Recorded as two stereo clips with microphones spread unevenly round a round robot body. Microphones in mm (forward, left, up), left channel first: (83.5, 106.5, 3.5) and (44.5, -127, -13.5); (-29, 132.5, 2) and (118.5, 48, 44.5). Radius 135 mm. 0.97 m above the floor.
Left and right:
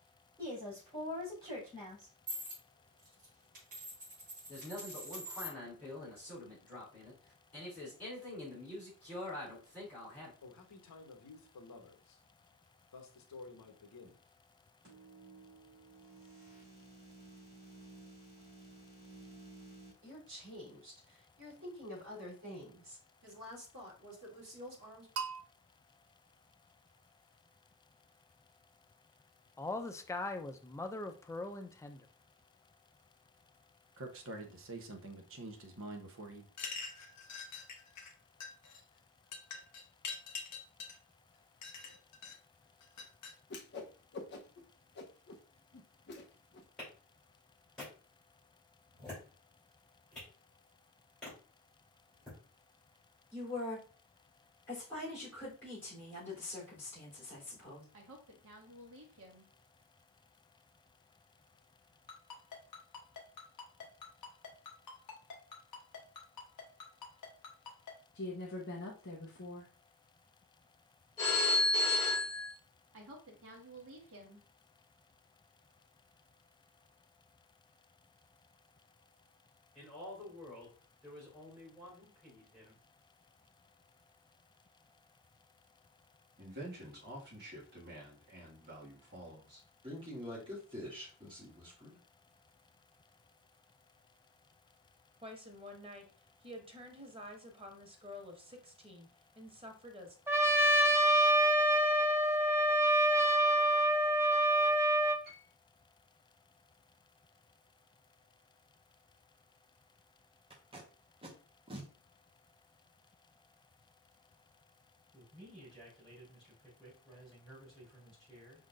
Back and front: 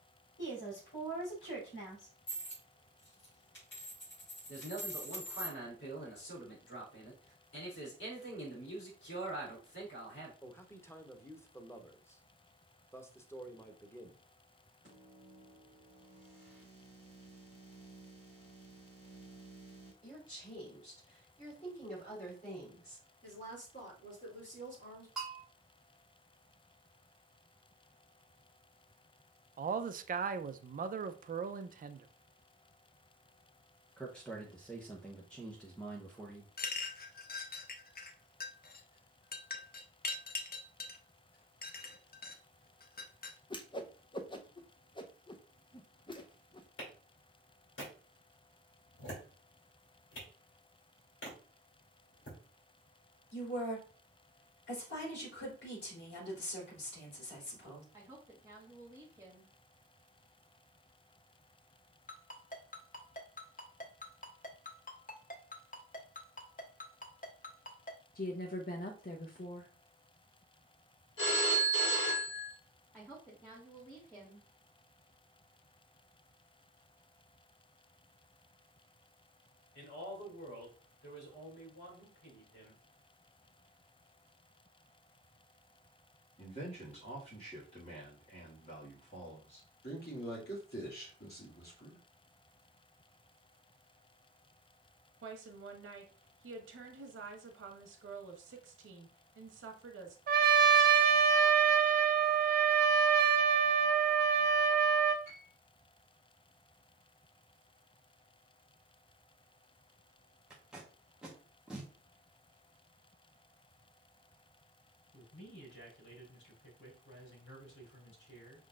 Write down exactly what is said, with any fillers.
He is as poor as a church mouse. There's nothing but one quinine pill and a soda mint drop in it, and if there's anything in the music cure, I don't think I'll have it. Oh, happy time of youth for lovers. Thus the story might begin. You're changed. You're thinking of other things. His last thought was that Lucille's arms... All the sky was mother of pearl and tender. Kirk started to say something, but changed his mind before he... You were as fine as you could be to me under the circumstances, I suppose. I hope that now you will leave him. He had never been up there before. I hope that now you will leave him. In all the world, there was only one who pitied him. Inventions often shift demand, and value follows. Drinking like a fish, Missy whispered. Twice in one night, he had turned his eyes upon this girl of sixteen and suffered as With me, ejaculated Mister Pickwick, rising nervously from his chair.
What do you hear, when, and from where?
0.4 s a woman speaking: 175° left, 4 m
2.3 s a dropped coin: 165° right, 3 m
4.5 s a man speaking: 165° left, 3.5 m
10.4 s a man speaking: 80° left, 1.0 m
14.8 s a microwave: 155° right, 3 m
20.0 s a woman speaking: 150° right, 3 m
23.2 s a woman speaking: 150° right, 2.5 m
25.2 s a bell: 105° right, 0.6 m
29.6 s a man speaking: straight ahead, 0.5 m
34.0 s a man speaking: 130° right, 0.8 m
36.6 s a clink: 120° left, 0.8 m
43.5 s a whoosh: 115° left, 0.7 m
46.8 s a clap: 170° left, 3 m
53.3 s a woman speaking: 165° left, 3 m
57.9 s a woman speaking: 115° right, 1.3 m
62.1 s a ringtone: 105° left, 1.2 m
68.2 s a woman speaking: 130° left, 0.8 m
71.2 s a phone ringing: 155° left, 2 m
72.9 s a woman speaking: 130° right, 1.5 m
79.8 s a man speaking: 170° left, 3 m
86.4 s a man speaking: 155° right, 1.5 m
89.8 s a man speaking: 170° right, 2 m
95.2 s a woman speaking: 35° right, 1.3 m
100.3 s a trumpet: 20° right, 0.7 m
105.2 s a piano: 160° right, 2.5 m
110.5 s tape being pulled: 135° right, 0.8 m
115.1 s a man speaking: 170° left, 3.5 m